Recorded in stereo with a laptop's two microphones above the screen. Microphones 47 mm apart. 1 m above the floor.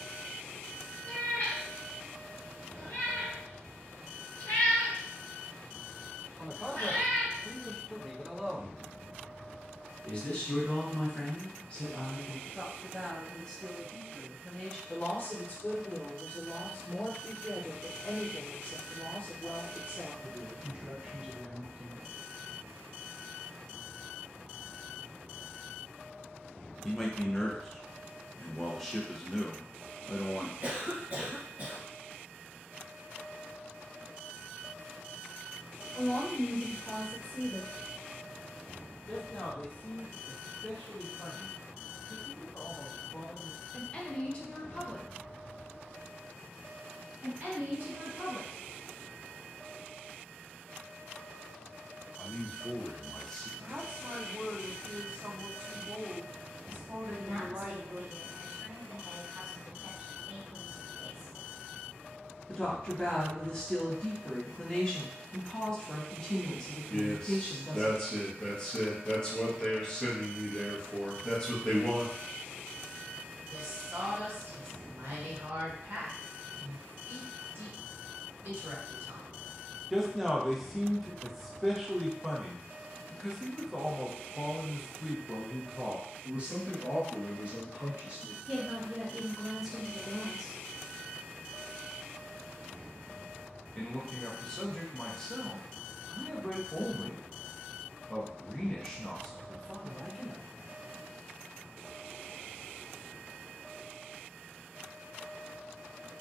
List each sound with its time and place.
1.1 s a cat meowing: 55° left (ahead or behind), 0.9 m
6.4 s a man speaking: centre (ahead or behind), 0.5 m
10.0 s a man speaking: 25° left (ahead or behind), 0.9 m
12.5 s a woman speaking: 20° left (ahead or behind), 1.0 m
14.9 s a woman speaking: 40° left (ahead or behind), 0.9 m
20.2 s a man speaking: 25° right (ahead or behind), 0.5 m
26.8 s a man speaking: 5° left (ahead or behind), 0.5 m
30.6 s a cough: 35° right (ahead or behind), 1.3 m
36.0 s a woman speaking: 25° left (ahead or behind), 1.2 m
39.1 s a man speaking: 40° left (ahead or behind), 0.5 m
43.7 s a woman speaking: 30° left (ahead or behind), 0.7 m
47.2 s a woman speaking: 50° right (ahead or behind), 1.5 m
52.2 s a man speaking: 15° left (ahead or behind), 0.6 m
53.6 s a woman speaking: 45° right (ahead or behind), 0.9 m
57.0 s a woman speaking: 65° right (ahead or behind), 0.8 m
62.5 s a woman speaking: 15° left (ahead or behind), 1.4 m
66.9 s a man speaking: 15° left (ahead or behind), 0.8 m
73.5 s a woman speaking: 55° right (ahead or behind), 1.2 m
79.9 s a man speaking: centre (ahead or behind), 0.7 m
86.2 s a man speaking: 35° right (ahead or behind), 1.4 m
88.5 s a woman speaking: centre (ahead or behind), 1.0 m
93.8 s a man speaking: 15° left (ahead or behind), 0.6 m
99.5 s a man speaking: centre (ahead or behind), 0.5 m